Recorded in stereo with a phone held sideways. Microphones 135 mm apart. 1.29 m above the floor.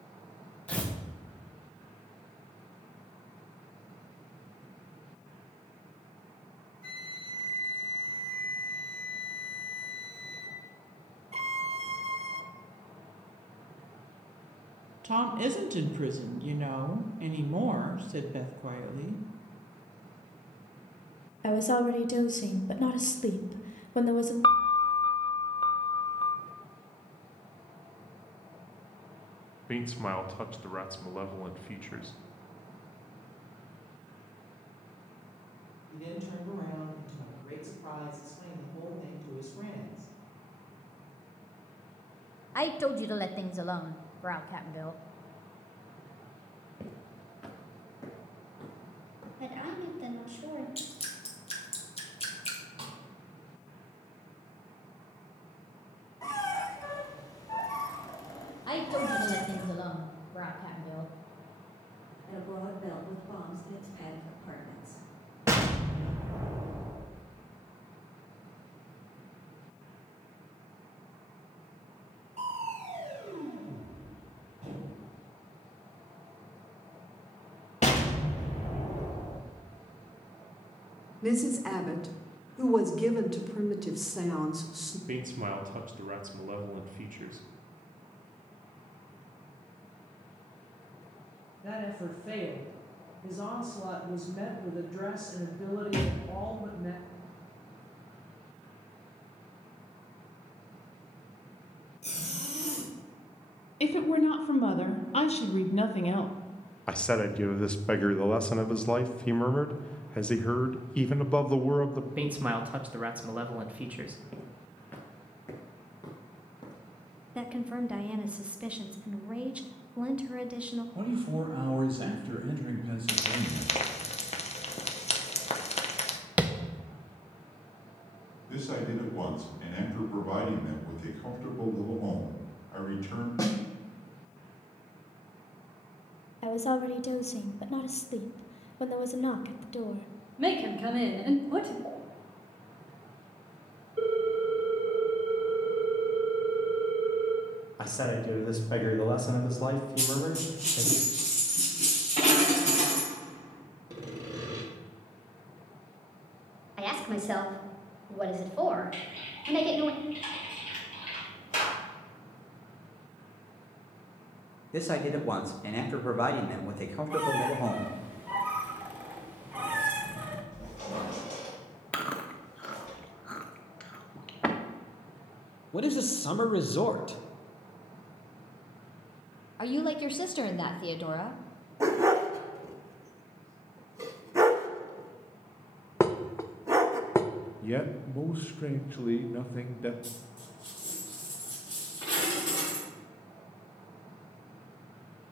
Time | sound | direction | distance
0.7 | tearing paper | 10° left (ahead or behind) | 1.3 m
6.8 | a flute | 40° right (ahead or behind) | 2.0 m
11.3 | a violin | 55° right (ahead or behind) | 0.5 m
15.0 | a woman speaking | 70° right (ahead or behind) | 0.6 m
21.4 | a woman speaking | 70° left (ahead or behind) | 0.7 m
24.4 | a piano | 40° left (ahead or behind) | 0.5 m
29.7 | a man speaking | 10° left (ahead or behind) | 0.7 m
35.9 | a woman speaking | 55° left (ahead or behind) | 2.5 m
42.5 | a woman speaking | 20° left (ahead or behind) | 0.6 m
46.8 | footsteps | 25° right (ahead or behind) | 1.5 m
49.4 | a woman speaking | 60° right (ahead or behind) | 1.6 m
50.8 | dripping | 50° left (ahead or behind) | 1.4 m
52.8 | a snare drum | 40° right (ahead or behind) | 1.4 m
56.2 | a squeak | 25° left (ahead or behind) | 1.0 m
58.7 | a woman speaking | 35° left (ahead or behind) | 0.8 m
62.3 | a woman speaking | 30° left (ahead or behind) | 3 m
65.5 | an explosion | 20° right (ahead or behind) | 1.3 m
72.4 | crushing | 55° right (ahead or behind) | 1.6 m
77.8 | an explosion | 60° left (ahead or behind) | 1.4 m
81.2 | a woman speaking | centre (ahead or behind) | 1.2 m
85.1 | a man speaking | 85° right | 0.7 m
91.6 | a woman speaking | 5° left (ahead or behind) | 1.4 m
95.9 | a thud | 65° left (ahead or behind) | 3 m
102.0 | a zipper | 55° left (ahead or behind) | 2.0 m
103.8 | a woman speaking | 55° left (ahead or behind) | 0.7 m
106.9 | a man speaking | 10° left (ahead or behind) | 0.6 m
112.2 | a man speaking | 10° right (ahead or behind) | 0.7 m
114.3 | footsteps | 5° left (ahead or behind) | 1.5 m
117.3 | a woman speaking | 10° right (ahead or behind) | 0.8 m
121.0 | a man speaking | 30° right (ahead or behind) | 1.1 m
123.1 | frying | 55° left (ahead or behind) | 0.7 m
126.4 | tapping | 10° right (ahead or behind) | 0.6 m
128.5 | a man speaking | 25° left (ahead or behind) | 3.5 m
133.4 | a snare drum | 25° left (ahead or behind) | 0.9 m
136.4 | a woman speaking | 55° left (ahead or behind) | 0.6 m
140.4 | a woman speaking | 15° right (ahead or behind) | 1.0 m
141.8 | a pop | 75° left (ahead or behind) | 2.5 m
144.0 | a ringtone | 40° right (ahead or behind) | 1.9 m
147.8 | a man speaking | 30° left (ahead or behind) | 1.5 m
150.0 | a dropped coin | 55° left (ahead or behind) | 3.5 m
153.9 | sawing | 25° right (ahead or behind) | 1.8 m
156.8 | a woman speaking | 5° right (ahead or behind) | 1.4 m
158.9 | typing on a keyboard | 75° left (ahead or behind) | 3 m
164.7 | a man speaking | 20° left (ahead or behind) | 1.2 m
167.1 | a squeak | 15° right (ahead or behind) | 1.2 m
170.5 | a squeak | 70° left (ahead or behind) | 3 m
171.9 | chewing | 10° left (ahead or behind) | 0.8 m
175.7 | a man speaking | 45° left (ahead or behind) | 0.6 m
179.6 | a woman speaking | 40° left (ahead or behind) | 0.6 m
181.8 | a dog barking | 20° right (ahead or behind) | 0.7 m
186.0 | dishes clattering | 20° left (ahead or behind) | 0.5 m
187.6 | a man speaking | 15° left (ahead or behind) | 0.7 m
190.0 | a dropped coin | 35° left (ahead or behind) | 4 m